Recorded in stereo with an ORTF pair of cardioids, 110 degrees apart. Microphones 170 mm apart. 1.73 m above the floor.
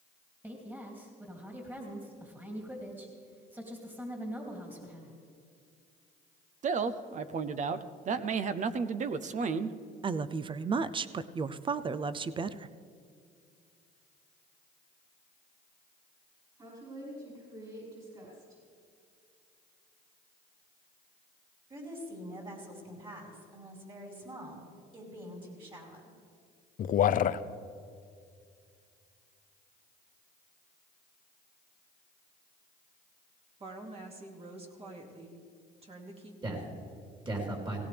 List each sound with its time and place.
0.4 s a woman speaking: 10° right, 3 m
6.6 s a man speaking: 45° right, 0.7 m
10.0 s a woman speaking: 30° right, 0.6 m
16.6 s a woman speaking: 30° right, 5.5 m
21.7 s a woman speaking: 30° right, 5 m
26.8 s a man speaking: 50° left, 0.6 m
33.6 s a woman speaking: 35° right, 2.5 m
36.4 s a man speaking: 25° right, 4 m